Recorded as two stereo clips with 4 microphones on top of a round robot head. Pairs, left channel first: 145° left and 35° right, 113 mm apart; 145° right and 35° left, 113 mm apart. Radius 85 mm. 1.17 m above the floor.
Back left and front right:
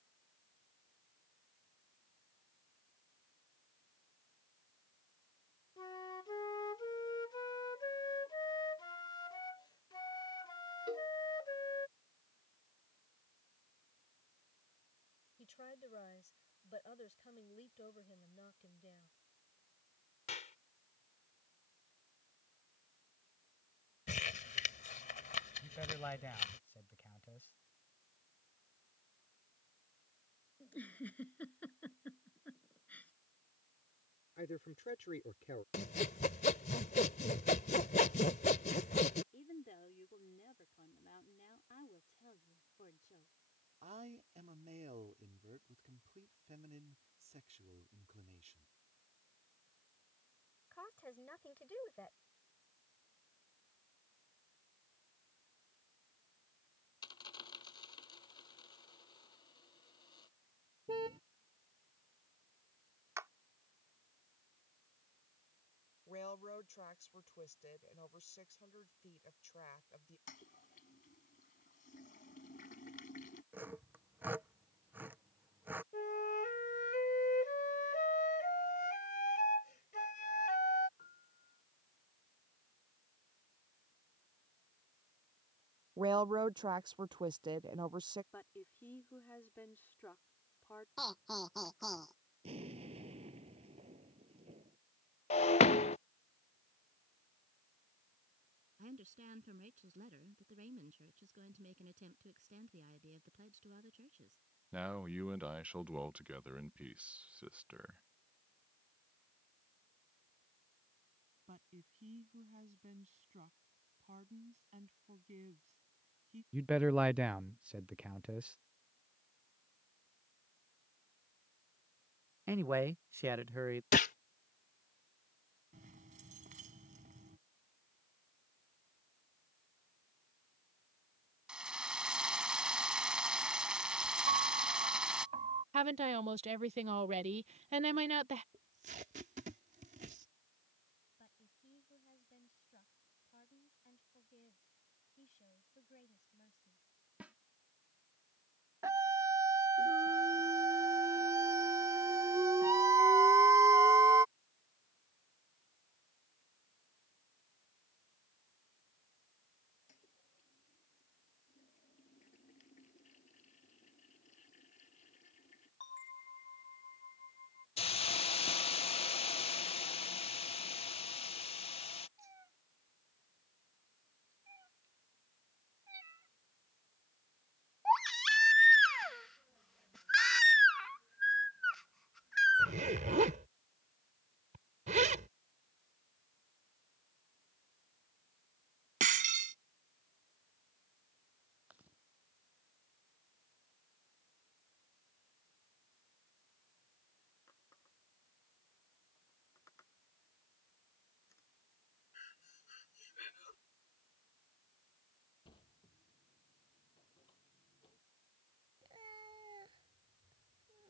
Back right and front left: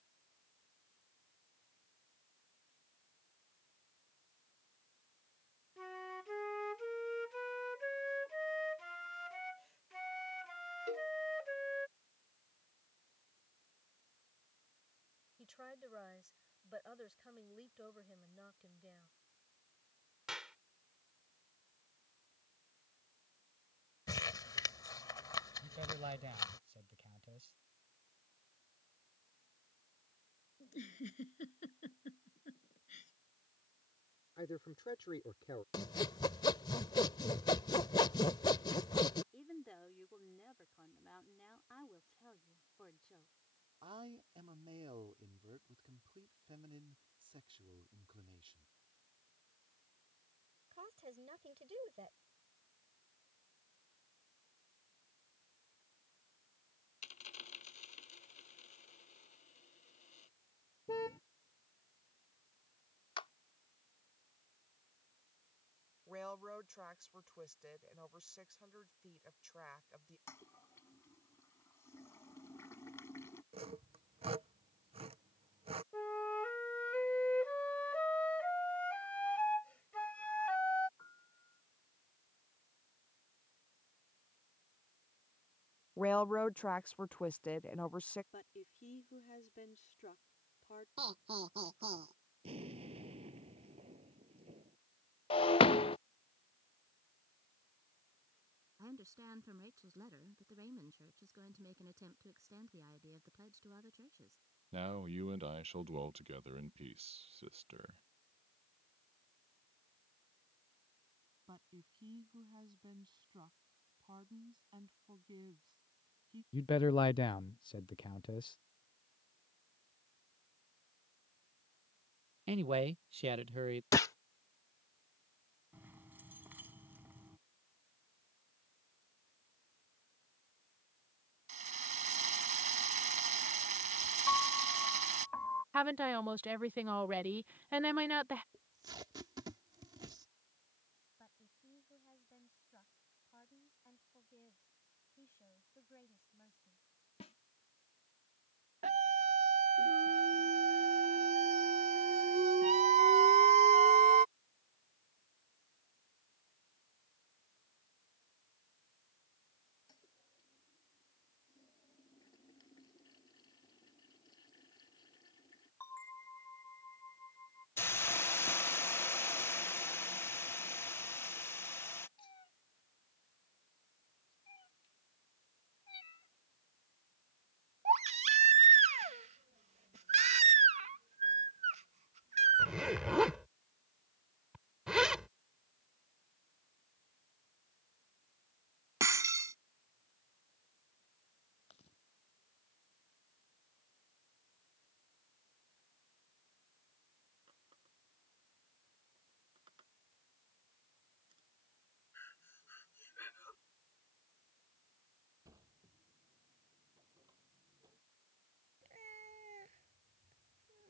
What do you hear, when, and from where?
5.8 s a flute: 125° left
10.9 s a cowbell: 15° left
15.4 s a woman speaking: 120° left
20.3 s a clap: 120° left
24.1 s crumpling: 155° left
25.6 s a man speaking: 70° left
30.6 s a giggle: 135° right
34.4 s a man speaking: 165° left
35.7 s sawing: 165° left
39.3 s a woman speaking: 135° left
43.8 s a man speaking: 10° right
50.7 s a woman speaking: 70° left
57.0 s a dropped coin: 160° right
60.9 s a car horn: 85° right
63.2 s a clap: 100° right
66.1 s a woman speaking: 120° left
70.3 s a toilet flushing: 150° left
73.5 s sawing: 35° left
75.9 s a flute: 140° left
81.0 s a piano: 155° left
86.0 s a woman speaking: 70° right
88.3 s a woman speaking: 140° right
91.0 s laughter: 55° left
92.4 s an explosion: straight ahead
95.3 s breaking glass: 175° left
98.8 s a woman speaking: 25° right
104.7 s a man speaking: 45° left
111.5 s a woman speaking: 15° right
116.5 s a man speaking: 110° right
122.5 s a man speaking: 30° left
123.9 s a gunshot: 155° left
125.7 s keys jangling: 40° right
131.5 s a drill: 50° left
134.3 s a piano: 70° right
135.7 s a woman speaking: 40° right
138.5 s tape being pulled: 20° right
141.2 s a woman speaking: 145° left
147.2 s a snare drum: 115° right
148.8 s a scream: 30° left
159.9 s a toilet flushing: 160° left
165.8 s a bell: 145° left
167.8 s a hiss: 150° left
172.2 s a cat meowing: 100° right
177.8 s a baby crying: 60° left
182.6 s a zipper: 50° right
189.0 s breaking glass: 30° right
191.7 s chewing: 110° right
197.5 s a running tap: 80° left
202.1 s breathing: 145° left
205.4 s a sliding door: 95° left
208.8 s a cat meowing: 15° left